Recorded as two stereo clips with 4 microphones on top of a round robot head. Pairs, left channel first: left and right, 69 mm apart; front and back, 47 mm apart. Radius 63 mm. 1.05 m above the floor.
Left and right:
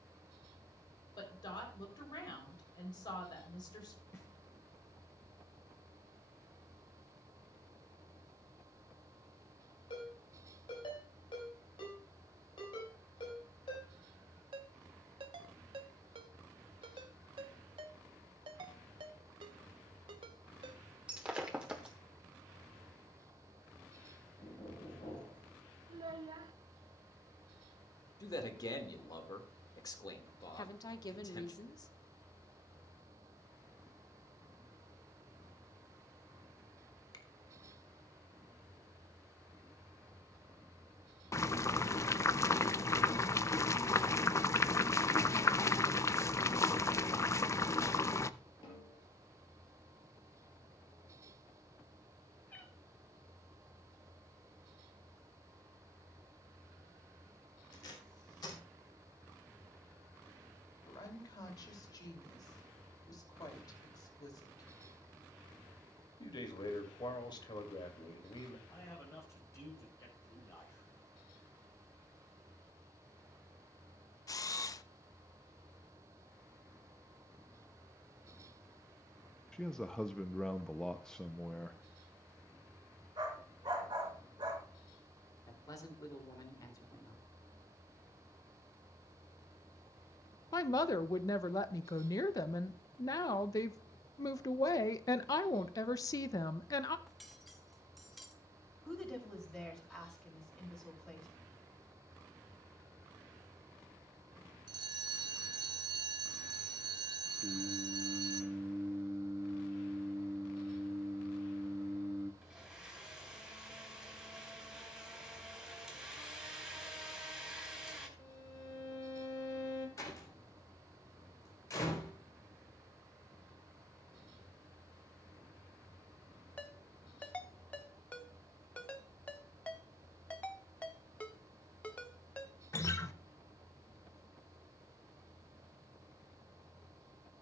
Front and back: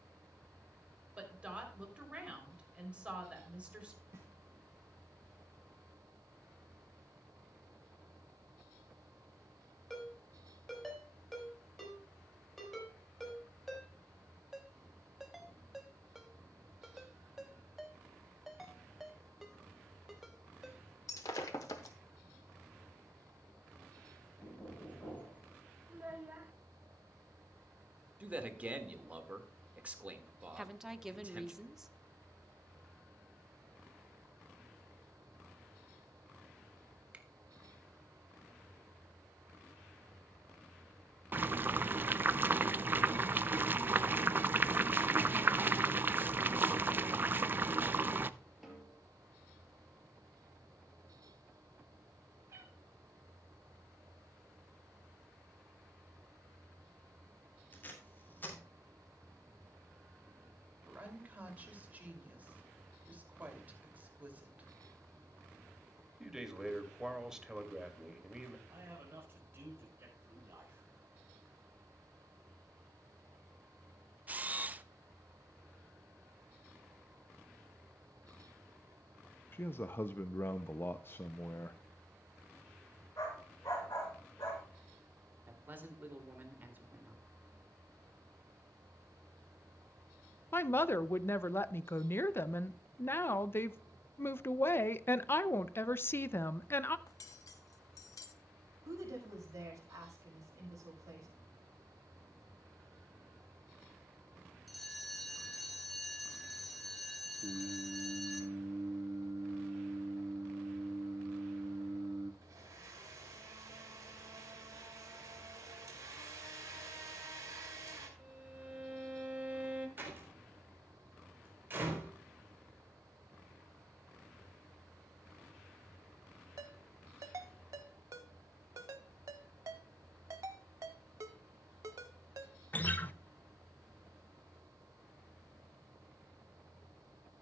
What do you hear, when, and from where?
1.2 s a woman speaking: 115° left, 3.5 m
4.1 s a snare drum: 145° left, 4.5 m
9.9 s a ringtone: 85° left, 5 m
14.5 s a ringtone: 95° right, 1.0 m
21.1 s breaking glass: 10° right, 0.9 m
24.4 s knocking: 60° left, 6.5 m
25.9 s a child speaking: 110° right, 0.8 m
28.2 s a man speaking: 120° left, 1.9 m
30.6 s a woman speaking: 100° left, 1.1 m
37.1 s a finger snap: 115° left, 1.4 m
41.3 s boiling: 135° left, 0.6 m
48.6 s a snare drum: 95° left, 5 m
52.5 s a cat meowing: 155° left, 2.5 m
57.7 s tape being pulled: 50° left, 2.5 m
60.9 s a woman speaking: 120° left, 3 m
66.2 s a man speaking: 100° left, 2.5 m
68.7 s a man speaking: 135° left, 4 m
74.3 s a camera shutter: 125° left, 0.7 m
79.5 s a man speaking: 15° left, 0.6 m
83.2 s a dog barking: 40° right, 2.5 m
85.5 s a man speaking: 130° left, 3 m
90.5 s a woman speaking: 45° left, 0.6 m
97.1 s cutlery clinking: straight ahead, 0.8 m
98.8 s a woman speaking: 170° left, 5 m
104.7 s a bell: 90° right, 0.9 m
107.4 s singing: 145° right, 0.6 m
112.4 s a blender: 175° right, 4 m
118.2 s a violin: 120° left, 1.4 m
120.0 s a door slam: 135° left, 3.5 m
126.6 s a ringtone: 160° left, 1.2 m
132.7 s a guitar: 50° left, 0.6 m